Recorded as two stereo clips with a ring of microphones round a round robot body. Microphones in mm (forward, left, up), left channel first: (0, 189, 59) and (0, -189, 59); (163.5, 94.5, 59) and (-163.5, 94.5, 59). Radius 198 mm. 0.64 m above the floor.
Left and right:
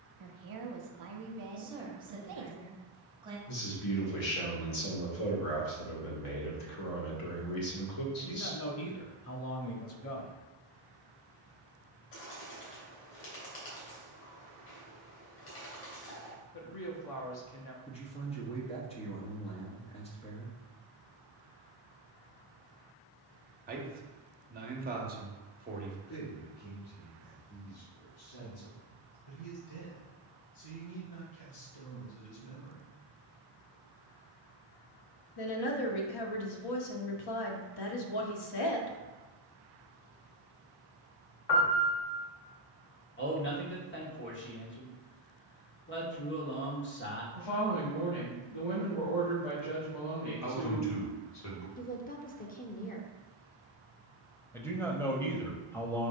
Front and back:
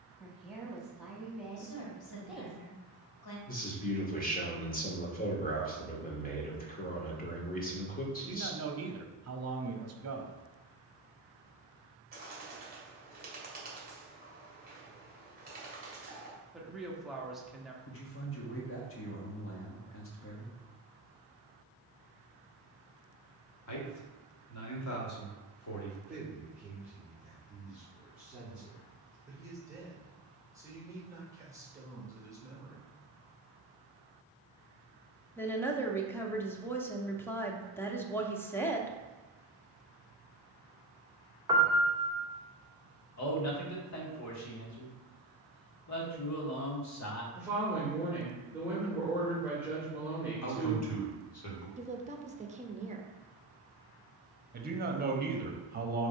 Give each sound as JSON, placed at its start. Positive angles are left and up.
{"t": 0.2, "sound": "a woman speaking", "azimuth_deg": -90, "distance_m": 1.1}
{"t": 1.6, "sound": "a woman speaking", "azimuth_deg": -15, "distance_m": 1.7}
{"t": 3.5, "sound": "a man speaking", "azimuth_deg": 65, "distance_m": 2.0}
{"t": 8.2, "sound": "a man speaking", "azimuth_deg": 140, "distance_m": 1.2}
{"t": 12.1, "sound": "a bird", "azimuth_deg": 120, "distance_m": 3.0}
{"t": 16.5, "sound": "a woman speaking", "azimuth_deg": 90, "distance_m": 1.5}
{"t": 17.9, "sound": "a man speaking", "azimuth_deg": 20, "distance_m": 1.4}
{"t": 23.7, "sound": "a man speaking", "azimuth_deg": -25, "distance_m": 1.3}
{"t": 26.1, "sound": "a man speaking", "azimuth_deg": 95, "distance_m": 2.5}
{"t": 29.3, "sound": "a man speaking", "azimuth_deg": 100, "distance_m": 3.0}
{"t": 35.4, "sound": "a woman speaking", "azimuth_deg": 85, "distance_m": 1.3}
{"t": 41.5, "sound": "a piano", "azimuth_deg": 100, "distance_m": 1.4}
{"t": 43.2, "sound": "a man speaking", "azimuth_deg": 30, "distance_m": 1.9}
{"t": 47.3, "sound": "a woman speaking", "azimuth_deg": 95, "distance_m": 2.0}
{"t": 50.4, "sound": "a man speaking", "azimuth_deg": 40, "distance_m": 2.0}
{"t": 51.8, "sound": "a woman speaking", "azimuth_deg": 135, "distance_m": 1.0}
{"t": 54.5, "sound": "a man speaking", "azimuth_deg": 165, "distance_m": 1.1}